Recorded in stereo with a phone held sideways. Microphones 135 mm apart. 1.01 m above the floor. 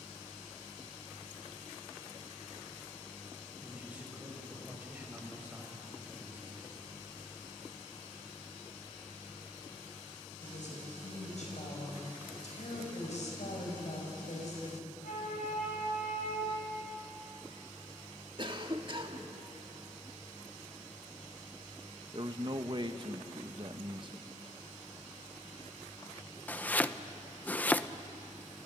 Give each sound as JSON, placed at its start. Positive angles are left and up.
{"t": 3.6, "sound": "a man speaking", "side_deg": -10, "distance_m": 5.5}
{"t": 10.4, "sound": "a woman speaking", "side_deg": 65, "distance_m": 5.0}
{"t": 15.0, "sound": "a flute", "side_deg": 85, "distance_m": 9.5}
{"t": 18.4, "sound": "a cough", "side_deg": -40, "distance_m": 1.9}
{"t": 22.1, "sound": "a man speaking", "side_deg": -40, "distance_m": 1.0}
{"t": 26.5, "sound": "chopping", "side_deg": 10, "distance_m": 0.6}